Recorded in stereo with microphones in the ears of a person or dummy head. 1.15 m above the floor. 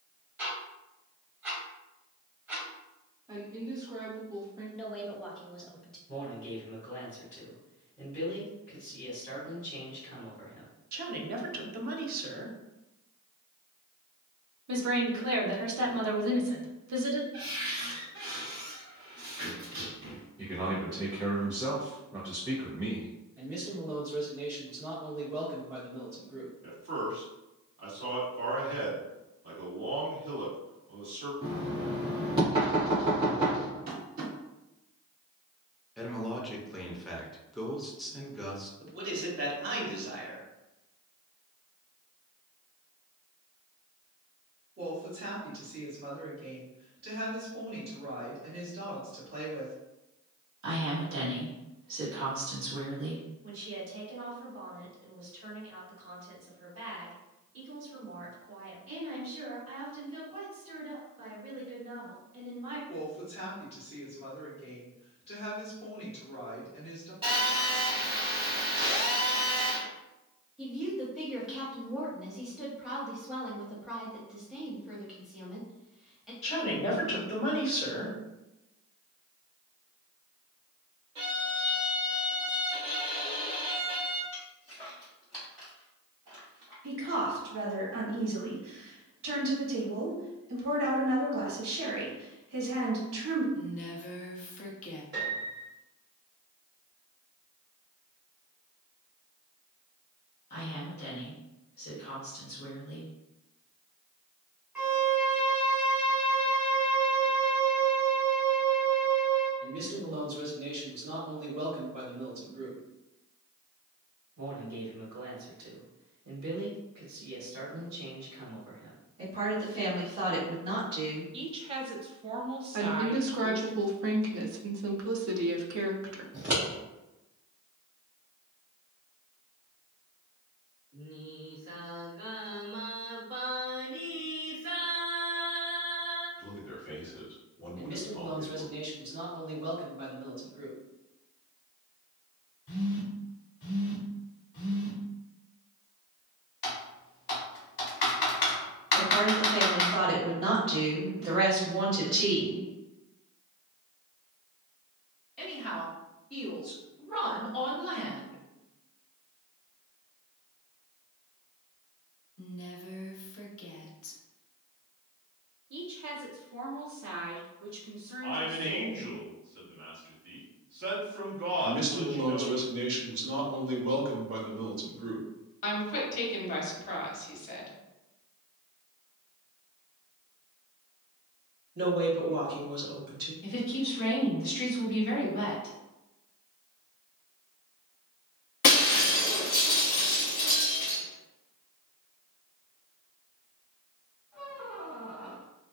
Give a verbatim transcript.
An indescribable friend. No way but walking was open to. Mona gave him a glance or two, and Billy could see a startling change come over him. Channing never took the money, sir. Miss Brain declared that her stepmother was innocent. Visited. He can not even take care of himself, not to speak of me. And Mister Malone's resignation was not only welcomed by the militant group. At first, I saw it far ahead, like a long hillock on the surface. Etymologically, in fact, ghosts and gusts. What is it that I desire? Wolf was happy to see his mother again, to have his pony to ride and his dogs to play with. I haven't any, said Constance wearily. When she had taken off her bonnet and was turning out the contents of her bag, Eagles remarked quietly, "And I'm sure I often feel quite stirred up by a really good novel, and admire." Wolf was happy to see his mother again, to have his pony to ride and his dog. He viewed the figure of Captain Wharton as he stood proudly swelling with a pride that disdained further concealment. And Channing never took the money, sir. He coughed rather uneasily, turned to the table, and poured out another glass of sherry. His hand trembled. Never forget. I haven't any, said Constance wearily. And Mister Malone's resignation was not only welcomed by the militant group. Mona gave him a glance or two, and Billy could see a startling change come over him. A part of the family thought it would not do. Each has its formal side. An indescribable frankness and simplicity of character. Look at their faces. One and Mister Malone's resignation was not only welcomed by the militant group. Part of the family thought it would not do. The rest wanted tea. Anyhow, eels run on land. Never forget. Each has its formal side, which concerns. I am an angel, said the master thief, sent from God. And Mister Malone's resignation was not only welcomed by the militant group. I'm quite taken by surprise, he said. No way but walking was open to. If it keeps raining, the streets will be very wet.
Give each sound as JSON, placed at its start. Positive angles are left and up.
{"t": 0.4, "sound": "ticking", "side_deg": -15, "distance_m": 0.9}
{"t": 3.3, "sound": "a woman speaking", "side_deg": -20, "distance_m": 0.9}
{"t": 4.8, "sound": "a woman speaking", "side_deg": 5, "distance_m": 0.6}
{"t": 6.1, "sound": "a man speaking", "side_deg": 40, "distance_m": 1.4}
{"t": 10.9, "sound": "a woman speaking", "side_deg": -45, "distance_m": 0.5}
{"t": 14.7, "sound": "a woman speaking", "side_deg": -85, "distance_m": 0.7}
{"t": 17.3, "sound": "a cupboard door", "side_deg": -50, "distance_m": 1.1}
{"t": 20.4, "sound": "a man speaking", "side_deg": -15, "distance_m": 0.6}
{"t": 23.4, "sound": "a man speaking", "side_deg": -15, "distance_m": 1.0}
{"t": 26.6, "sound": "a man speaking", "side_deg": -45, "distance_m": 1.6}
{"t": 31.4, "sound": "knocking", "side_deg": -25, "distance_m": 0.9}
{"t": 33.9, "sound": "tapping", "side_deg": -40, "distance_m": 0.6}
{"t": 36.0, "sound": "a man speaking", "side_deg": 0, "distance_m": 0.5}
{"t": 38.8, "sound": "a man speaking", "side_deg": -45, "distance_m": 0.9}
{"t": 44.8, "sound": "a woman speaking", "side_deg": -45, "distance_m": 1.5}
{"t": 50.6, "sound": "a woman speaking", "side_deg": -60, "distance_m": 1.4}
{"t": 53.4, "sound": "a woman speaking", "side_deg": -65, "distance_m": 1.3}
{"t": 58.9, "sound": "a woman speaking", "side_deg": -40, "distance_m": 1.7}
{"t": 62.9, "sound": "a woman speaking", "side_deg": 35, "distance_m": 1.1}
{"t": 67.2, "sound": "a phone buzzing", "side_deg": -25, "distance_m": 0.9}
{"t": 70.6, "sound": "a woman speaking", "side_deg": 0, "distance_m": 0.9}
{"t": 76.4, "sound": "a woman speaking", "side_deg": 35, "distance_m": 1.3}
{"t": 81.2, "sound": "a violin", "side_deg": -25, "distance_m": 0.8}
{"t": 84.3, "sound": "footsteps", "side_deg": 35, "distance_m": 1.5}
{"t": 86.8, "sound": "a woman speaking", "side_deg": -75, "distance_m": 1.3}
{"t": 93.5, "sound": "a woman speaking", "side_deg": 40, "distance_m": 0.6}
{"t": 95.1, "sound": "a piano", "side_deg": -50, "distance_m": 1.1}
{"t": 100.5, "sound": "a woman speaking", "side_deg": 50, "distance_m": 0.9}
{"t": 104.8, "sound": "a violin", "side_deg": -5, "distance_m": 1.2}
{"t": 109.6, "sound": "a man speaking", "side_deg": -45, "distance_m": 1.5}
{"t": 114.4, "sound": "a man speaking", "side_deg": -80, "distance_m": 1.2}
{"t": 119.2, "sound": "a woman speaking", "side_deg": -45, "distance_m": 1.6}
{"t": 121.3, "sound": "a woman speaking", "side_deg": -30, "distance_m": 0.6}
{"t": 122.7, "sound": "a woman speaking", "side_deg": -65, "distance_m": 0.5}
{"t": 126.3, "sound": "scissors", "side_deg": -15, "distance_m": 0.6}
{"t": 130.9, "sound": "singing", "side_deg": -50, "distance_m": 1.1}
{"t": 136.4, "sound": "a man speaking", "side_deg": 15, "distance_m": 1.0}
{"t": 137.8, "sound": "a man speaking", "side_deg": -45, "distance_m": 1.6}
{"t": 142.7, "sound": "a phone buzzing", "side_deg": 35, "distance_m": 1.0}
{"t": 146.6, "sound": "typing on a keyboard", "side_deg": 55, "distance_m": 1.1}
{"t": 148.9, "sound": "a woman speaking", "side_deg": -30, "distance_m": 1.4}
{"t": 155.4, "sound": "a woman speaking", "side_deg": 10, "distance_m": 1.1}
{"t": 162.4, "sound": "a woman speaking", "side_deg": 75, "distance_m": 0.8}
{"t": 165.7, "sound": "a woman speaking", "side_deg": -80, "distance_m": 0.6}
{"t": 168.2, "sound": "a man speaking", "side_deg": -50, "distance_m": 0.9}
{"t": 171.6, "sound": "a man speaking", "side_deg": -65, "distance_m": 0.9}
{"t": 175.6, "sound": "a woman speaking", "side_deg": 45, "distance_m": 1.0}
{"t": 181.8, "sound": "a woman speaking", "side_deg": -45, "distance_m": 1.0}
{"t": 183.4, "sound": "a woman speaking", "side_deg": 50, "distance_m": 1.2}
{"t": 188.6, "sound": "breaking glass", "side_deg": 55, "distance_m": 1.2}
{"t": 194.3, "sound": "a squeak", "side_deg": 0, "distance_m": 0.8}